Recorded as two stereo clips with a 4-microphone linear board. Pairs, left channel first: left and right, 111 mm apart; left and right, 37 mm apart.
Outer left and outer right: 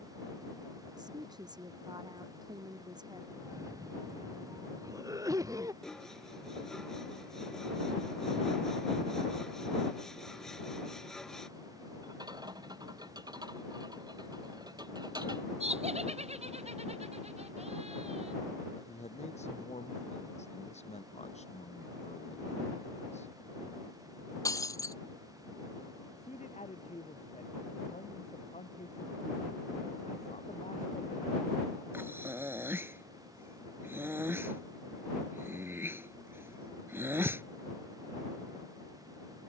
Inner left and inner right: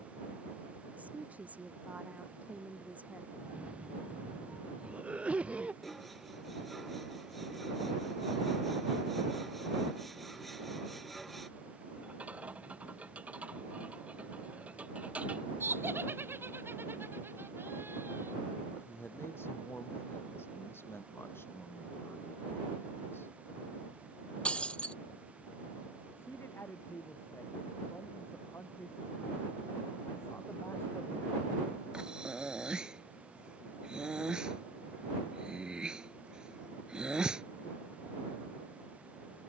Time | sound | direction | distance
1.0 | a woman speaking | 35° right (ahead or behind) | ?
3.4 | a cough | 30° right (ahead or behind) | ?
5.8 | dishes clattering | 5° left (ahead or behind) | ?
12.0 | a rattle | 35° right (ahead or behind) | ?
15.6 | laughter | 65° right (ahead or behind) | ?
18.7 | a man speaking | 75° left (ahead or behind) | ?
24.4 | breaking glass | 30° left (ahead or behind) | ?
26.2 | a man speaking | 75° left (ahead or behind) | ?
31.9 | breathing | 20° right (ahead or behind) | ?